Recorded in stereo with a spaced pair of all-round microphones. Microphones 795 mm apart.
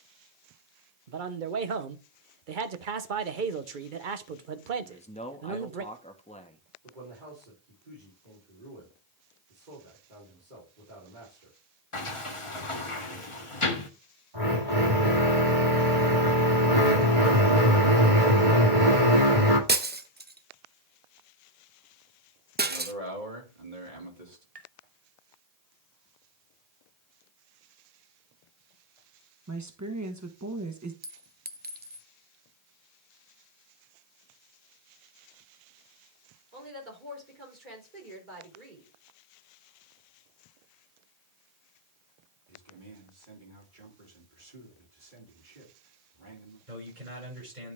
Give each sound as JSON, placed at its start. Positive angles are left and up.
{"t": 1.1, "sound": "a man speaking", "side_deg": -80, "distance_m": 1.1}
{"t": 4.8, "sound": "a man speaking", "side_deg": 10, "distance_m": 1.3}
{"t": 6.8, "sound": "a man speaking", "side_deg": -75, "distance_m": 4.5}
{"t": 11.9, "sound": "a sliding door", "side_deg": 40, "distance_m": 1.2}
{"t": 14.3, "sound": "a drill", "side_deg": -85, "distance_m": 6.5}
{"t": 19.7, "sound": "breaking glass", "side_deg": -15, "distance_m": 0.6}
{"t": 22.7, "sound": "a man speaking", "side_deg": -75, "distance_m": 3.5}
{"t": 24.6, "sound": "tapping", "side_deg": -45, "distance_m": 0.9}
{"t": 29.5, "sound": "a woman speaking", "side_deg": -20, "distance_m": 1.2}
{"t": 31.0, "sound": "a clink", "side_deg": -15, "distance_m": 0.6}
{"t": 36.5, "sound": "a woman speaking", "side_deg": -70, "distance_m": 3.5}
{"t": 42.5, "sound": "a man speaking", "side_deg": -80, "distance_m": 3.5}
{"t": 46.7, "sound": "a man speaking", "side_deg": -75, "distance_m": 7.0}